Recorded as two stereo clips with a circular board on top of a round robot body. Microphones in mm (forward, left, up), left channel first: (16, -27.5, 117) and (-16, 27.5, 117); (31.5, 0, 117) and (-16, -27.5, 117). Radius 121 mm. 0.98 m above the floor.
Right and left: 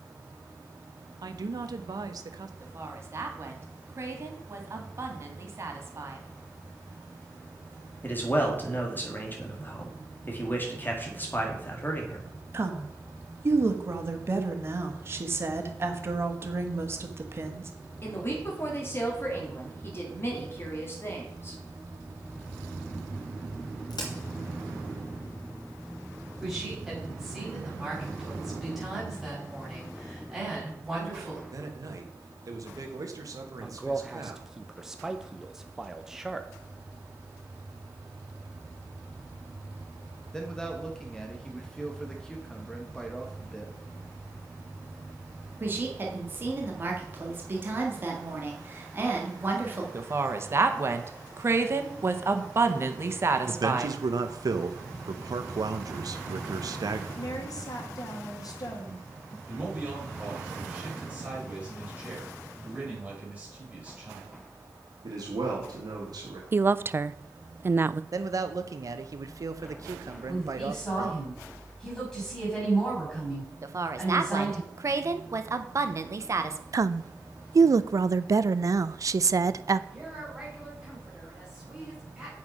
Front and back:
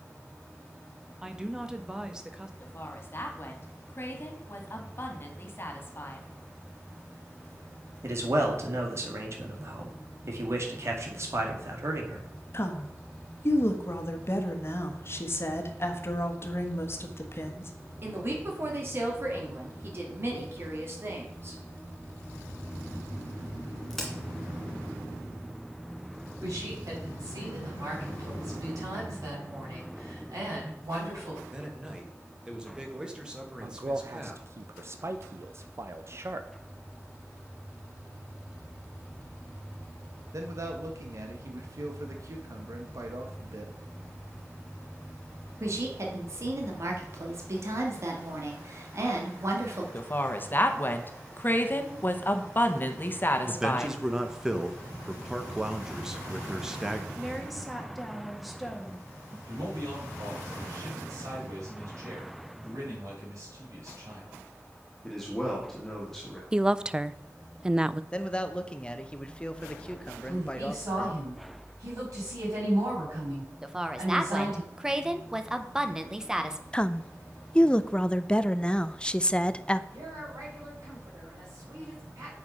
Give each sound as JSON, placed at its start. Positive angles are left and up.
{"t": 1.2, "sound": "a woman speaking", "azimuth_deg": 130, "distance_m": 1.0}
{"t": 2.6, "sound": "a woman speaking", "azimuth_deg": 75, "distance_m": 1.9}
{"t": 8.0, "sound": "a man speaking", "azimuth_deg": -120, "distance_m": 2.0}
{"t": 12.5, "sound": "a woman speaking", "azimuth_deg": 70, "distance_m": 1.3}
{"t": 18.0, "sound": "a woman speaking", "azimuth_deg": -110, "distance_m": 3.0}
{"t": 23.9, "sound": "a crack", "azimuth_deg": -55, "distance_m": 1.7}
{"t": 26.4, "sound": "a woman speaking", "azimuth_deg": -155, "distance_m": 6.0}
{"t": 31.5, "sound": "a man speaking", "azimuth_deg": 135, "distance_m": 2.0}
{"t": 33.6, "sound": "a man speaking", "azimuth_deg": -155, "distance_m": 0.9}
{"t": 40.3, "sound": "a man speaking", "azimuth_deg": -140, "distance_m": 1.5}
{"t": 45.6, "sound": "a woman speaking", "azimuth_deg": 180, "distance_m": 1.8}
{"t": 49.9, "sound": "a woman speaking", "azimuth_deg": 75, "distance_m": 1.2}
{"t": 53.5, "sound": "a man speaking", "azimuth_deg": 130, "distance_m": 0.8}
{"t": 57.2, "sound": "a woman speaking", "azimuth_deg": -60, "distance_m": 1.9}
{"t": 59.5, "sound": "a man speaking", "azimuth_deg": -170, "distance_m": 5.5}
{"t": 65.0, "sound": "a man speaking", "azimuth_deg": 115, "distance_m": 1.9}
{"t": 66.5, "sound": "a woman speaking", "azimuth_deg": 145, "distance_m": 0.5}
{"t": 68.1, "sound": "a man speaking", "azimuth_deg": 100, "distance_m": 1.0}
{"t": 70.3, "sound": "a woman speaking", "azimuth_deg": -140, "distance_m": 5.5}
{"t": 73.6, "sound": "a woman speaking", "azimuth_deg": 135, "distance_m": 1.1}
{"t": 76.7, "sound": "a woman speaking", "azimuth_deg": 100, "distance_m": 0.5}
{"t": 79.9, "sound": "a woman speaking", "azimuth_deg": -160, "distance_m": 6.0}